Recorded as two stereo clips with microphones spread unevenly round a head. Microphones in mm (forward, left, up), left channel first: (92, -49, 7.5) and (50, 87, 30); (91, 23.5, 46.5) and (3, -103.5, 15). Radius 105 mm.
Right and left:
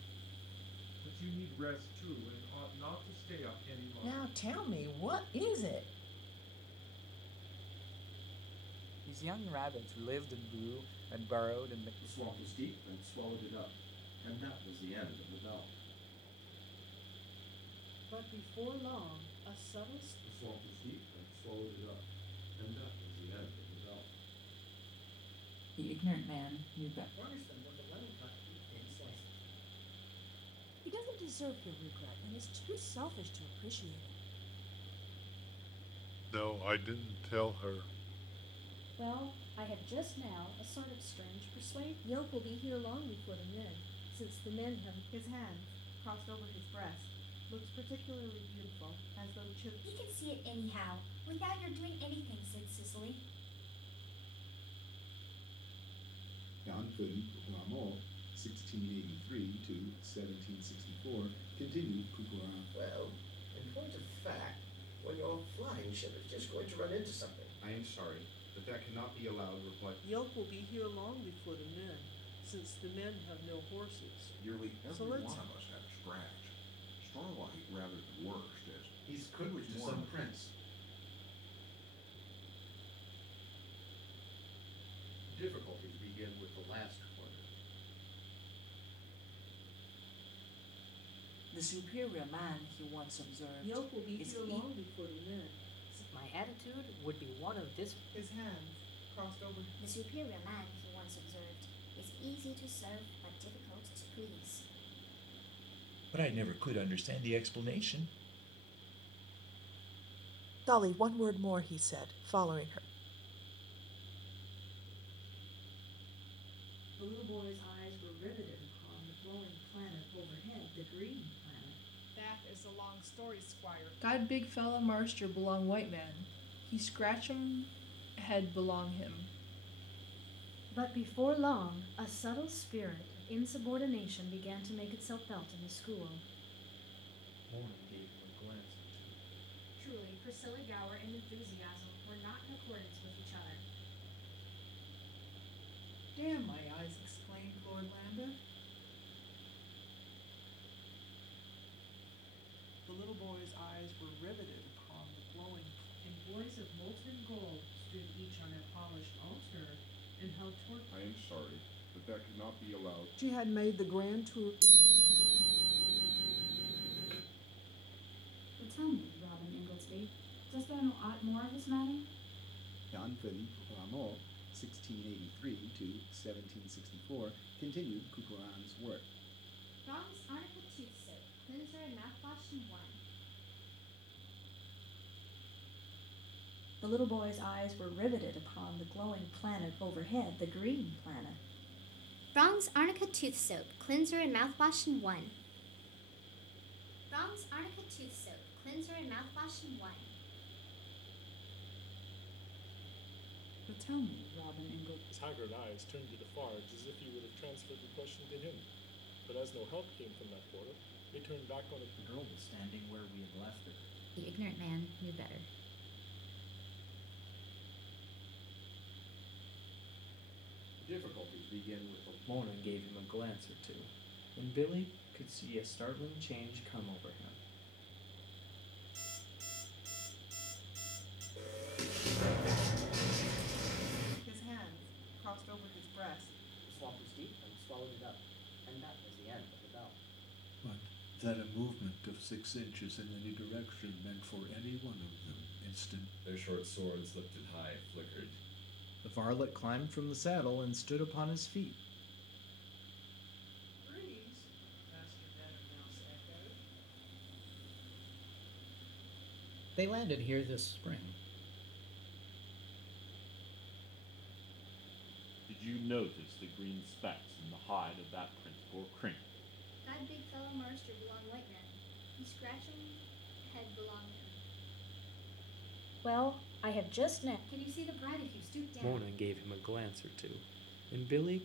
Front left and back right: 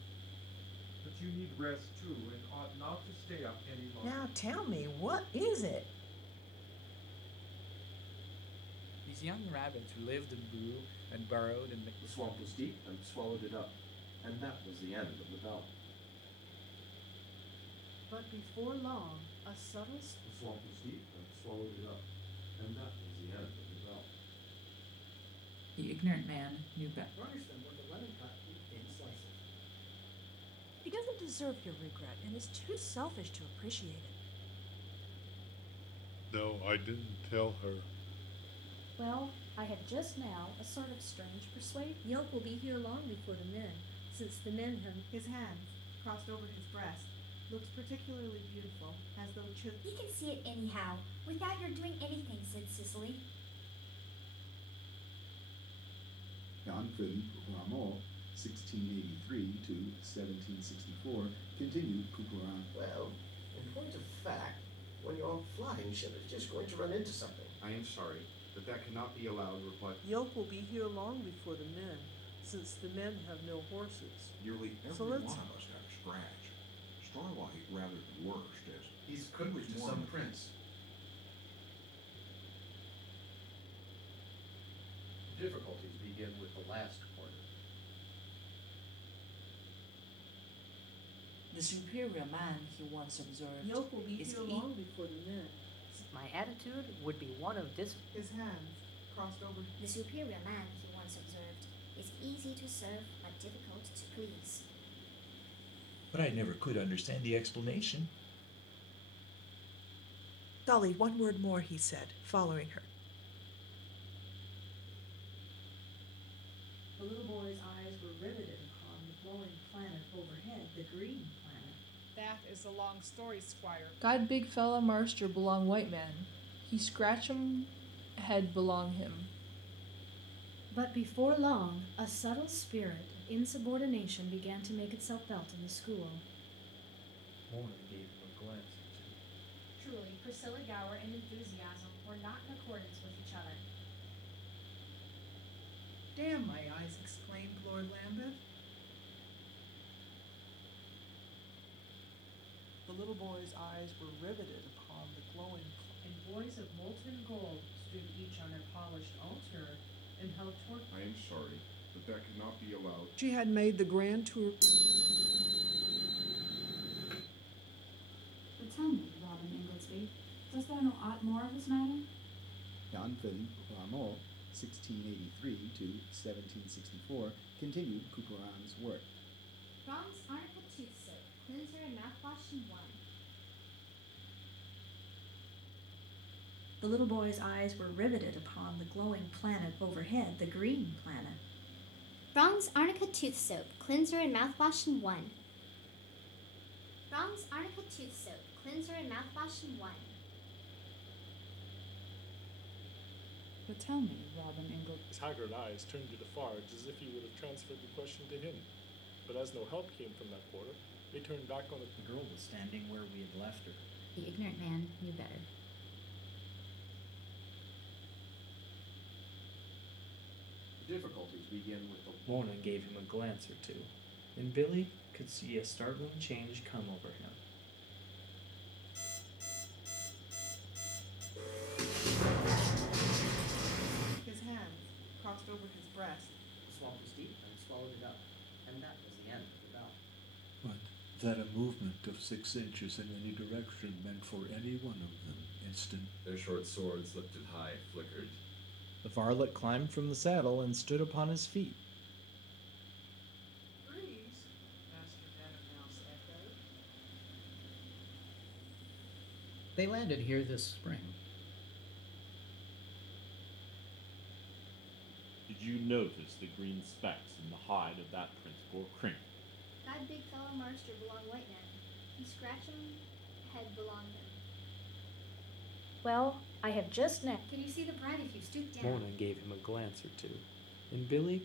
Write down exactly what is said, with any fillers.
But you need rest too, and ought not to stay up any longer. Now tell me, what is it? These young rabbits who lived and grew and burrowed and... The swamp was deep and swallowed it up, and that was the end of the bell. But before long, a subtle... The swamp was deep and swallowed it up, and that was the end of the bell. The ignorant man knew better. Garnish them with a lemon cut in thin slices. He doesn't deserve your regret and is too selfish to appreciate it. No, I didn't tell her. Well, I had just now a sort of strange persuasion. Yelp will be here long before the men, since the men have... His hands, crossed over his breast, looks particularly beautiful, as though Chip... He can see it anyhow, without your doing anything, said Cicely. Jan Philippe Rameau, sixteen eighty-three to seventeen sixty-four, continued Couperin. Well, in point of fact, when your flying ship is just going to run into something. I am sorry, but that cannot be allowed, replied... Yelp will be here long before the men, since the men have no horses. Nearly every so one of us had a scratch. Starlight rather the worst, as he's privileged to some prince. Difficulties begin with the last quarter. The superior man, he once observed, Yelp will be here long before the men. My attitude would be one of this... His hands crossed over. The superior man, he once observed, is easy to serve but difficult to please. But I never could understand the explanation. Dolly, one word more, he said, following her. The little boy's eyes were riveted upon the glowing planet overhead, the green planet. That is a long story, Squire. God big fella marster belong white man. He scratch him, head belong him. But before long, a subtle spirit of insubordination began to make itself felt in the school. Woman gave him a glance. Truly, Priscilla Gower and enthusiasm were not in accordance with each other. Damn my eyes, exclaimed Lord Lambeth. The little boy's eyes were riveted upon the glowing... In boys of molten gold stood each on a polished altar and held toward... I am sorry, but that cannot be allowed. She had made the grand tour... But tell me, Robin Inglesby, does there know aught more of this matter? Jan Philippe Rameau, sixteen eighty-three to seventeen sixty-four, continued Couperin's work. Wrongs aren't a toothsoap, cleanser and mouthwash in one. The little boy's eyes were riveted upon the glowing planet overhead, the green planet. Wrongs Arnica toothsoap, cleanser and mouthwash in one. Wrongs Arnica toothsoap, cleanser and mouthwash in one. But tell me, Robin Ingle... His haggard eyes turned to Defarge as if he would have transferred the question to him. But as no help came from that quarter, they turned back on it. The girl was standing where we had left her. The ignorant man knew better. The difficulties begin with the... Mona gave him a glance or two, and Billy could see a startling change come over him. His hands crossed over his breast. The swamp was deep and swallowed it up, and that was the end of the bell. But that a movement of six inches in any direction meant for any one of them instant. Their short swords lifted high flickered. The varlet climbed from the saddle and stood upon his feet. Freeze, Master Bannerhouse echoed. They landed here this spring. Did you notice the green specks in the hide of that Prince Gorkrink? That big fellow marster belonged white man. He scratching head belonged him. Well, I have just now... Can you see the bride if you stoop down? Mona gave him a glance or two, and Billy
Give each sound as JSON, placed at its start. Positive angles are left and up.
{"t": 1.0, "sound": "a woman speaking", "azimuth_deg": 150, "distance_m": 7.0}
{"t": 4.0, "sound": "a woman speaking", "azimuth_deg": -20, "distance_m": 1.2}
{"t": 9.1, "sound": "a man speaking", "azimuth_deg": 35, "distance_m": 0.5}
{"t": 12.0, "sound": "a man speaking", "azimuth_deg": 150, "distance_m": 7.0}
{"t": 18.1, "sound": "a woman speaking", "azimuth_deg": 170, "distance_m": 1.5}
{"t": 20.2, "sound": "a man speaking", "azimuth_deg": 140, "distance_m": 3.0}
{"t": 25.8, "sound": "a woman speaking", "azimuth_deg": -135, "distance_m": 1.3}
{"t": 27.2, "sound": "a man speaking", "azimuth_deg": 160, "distance_m": 3.5}
{"t": 30.9, "sound": "a woman speaking", "azimuth_deg": 170, "distance_m": 0.6}
{"t": 36.3, "sound": "a man speaking", "azimuth_deg": 10, "distance_m": 0.6}
{"t": 39.0, "sound": "a woman speaking", "azimuth_deg": 175, "distance_m": 1.2}
{"t": 42.0, "sound": "a woman speaking", "azimuth_deg": -135, "distance_m": 1.3}
{"t": 45.1, "sound": "a woman speaking", "azimuth_deg": -170, "distance_m": 1.2}
{"t": 49.8, "sound": "a woman speaking", "azimuth_deg": -45, "distance_m": 2.5}
{"t": 56.6, "sound": "a man speaking", "azimuth_deg": 170, "distance_m": 2.5}
{"t": 62.7, "sound": "a man speaking", "azimuth_deg": 165, "distance_m": 4.5}
{"t": 67.6, "sound": "a man speaking", "azimuth_deg": 160, "distance_m": 2.5}
{"t": 70.0, "sound": "a woman speaking", "azimuth_deg": -55, "distance_m": 1.3}
{"t": 74.4, "sound": "a man speaking", "azimuth_deg": -170, "distance_m": 1.4}
{"t": 79.1, "sound": "a man speaking", "azimuth_deg": -170, "distance_m": 3.5}
{"t": 85.3, "sound": "a man speaking", "azimuth_deg": 150, "distance_m": 6.5}
{"t": 91.5, "sound": "a woman speaking", "azimuth_deg": -90, "distance_m": 1.9}
{"t": 93.6, "sound": "a woman speaking", "azimuth_deg": 170, "distance_m": 2.0}
{"t": 96.1, "sound": "a man speaking", "azimuth_deg": -50, "distance_m": 1.2}
{"t": 98.1, "sound": "a woman speaking", "azimuth_deg": 165, "distance_m": 3.5}
{"t": 99.8, "sound": "a woman speaking", "azimuth_deg": -105, "distance_m": 1.9}
{"t": 106.1, "sound": "a man speaking", "azimuth_deg": 100, "distance_m": 0.8}
{"t": 110.7, "sound": "a woman speaking", "azimuth_deg": 40, "distance_m": 0.5}
{"t": 117.0, "sound": "a woman speaking", "azimuth_deg": 150, "distance_m": 5.5}
{"t": 122.2, "sound": "a woman speaking", "azimuth_deg": -105, "distance_m": 1.1}
{"t": 124.0, "sound": "a woman speaking", "azimuth_deg": -75, "distance_m": 1.0}
{"t": 130.7, "sound": "a woman speaking", "azimuth_deg": -150, "distance_m": 1.2}
{"t": 137.5, "sound": "a man speaking", "azimuth_deg": 135, "distance_m": 4.5}
{"t": 139.8, "sound": "a woman speaking", "azimuth_deg": 150, "distance_m": 6.0}
{"t": 146.2, "sound": "a woman speaking", "azimuth_deg": -130, "distance_m": 1.9}
{"t": 152.9, "sound": "a woman speaking", "azimuth_deg": -70, "distance_m": 1.5}
{"t": 156.0, "sound": "a woman speaking", "azimuth_deg": 150, "distance_m": 5.5}
{"t": 160.9, "sound": "a man speaking", "azimuth_deg": -165, "distance_m": 1.2}
{"t": 163.2, "sound": "a woman speaking", "azimuth_deg": -135, "distance_m": 0.5}
{"t": 164.6, "sound": "a chime", "azimuth_deg": 155, "distance_m": 1.5}
{"t": 168.6, "sound": "a woman speaking", "azimuth_deg": 140, "distance_m": 4.0}
{"t": 172.9, "sound": "a man speaking", "azimuth_deg": -150, "distance_m": 1.0}
{"t": 179.9, "sound": "a woman speaking", "azimuth_deg": -175, "distance_m": 1.4}
{"t": 186.8, "sound": "a woman speaking", "azimuth_deg": -145, "distance_m": 1.7}
{"t": 192.3, "sound": "a woman speaking", "azimuth_deg": 110, "distance_m": 0.6}
{"t": 197.1, "sound": "a woman speaking", "azimuth_deg": 150, "distance_m": 2.0}
{"t": 203.7, "sound": "a woman speaking", "azimuth_deg": -85, "distance_m": 1.1}
{"t": 205.1, "sound": "a man speaking", "azimuth_deg": -40, "distance_m": 1.4}
{"t": 212.0, "sound": "a man speaking", "azimuth_deg": -115, "distance_m": 1.4}
{"t": 214.2, "sound": "a woman speaking", "azimuth_deg": 105, "distance_m": 0.6}
{"t": 220.8, "sound": "a man speaking", "azimuth_deg": 170, "distance_m": 2.0}
{"t": 222.3, "sound": "a man speaking", "azimuth_deg": -120, "distance_m": 1.6}
{"t": 228.9, "sound": "an alarm clock", "azimuth_deg": 140, "distance_m": 4.0}
{"t": 231.4, "sound": "an explosion", "azimuth_deg": 165, "distance_m": 3.5}
{"t": 234.3, "sound": "a woman speaking", "azimuth_deg": -90, "distance_m": 2.0}
{"t": 236.7, "sound": "a man speaking", "azimuth_deg": -160, "distance_m": 2.5}
{"t": 240.6, "sound": "a man speaking", "azimuth_deg": -90, "distance_m": 1.4}
{"t": 246.2, "sound": "a man speaking", "azimuth_deg": 160, "distance_m": 3.0}
{"t": 249.0, "sound": "a man speaking", "azimuth_deg": -80, "distance_m": 0.5}
{"t": 253.8, "sound": "a woman speaking", "azimuth_deg": 165, "distance_m": 5.5}
{"t": 259.8, "sound": "a man speaking", "azimuth_deg": 80, "distance_m": 0.6}
{"t": 265.5, "sound": "a man speaking", "azimuth_deg": -155, "distance_m": 0.6}
{"t": 269.8, "sound": "a woman speaking", "azimuth_deg": 155, "distance_m": 2.0}
{"t": 276.0, "sound": "a woman speaking", "azimuth_deg": -30, "distance_m": 1.3}
{"t": 277.5, "sound": "a woman speaking", "azimuth_deg": -125, "distance_m": 2.5}
{"t": 278.8, "sound": "a man speaking", "azimuth_deg": 110, "distance_m": 0.5}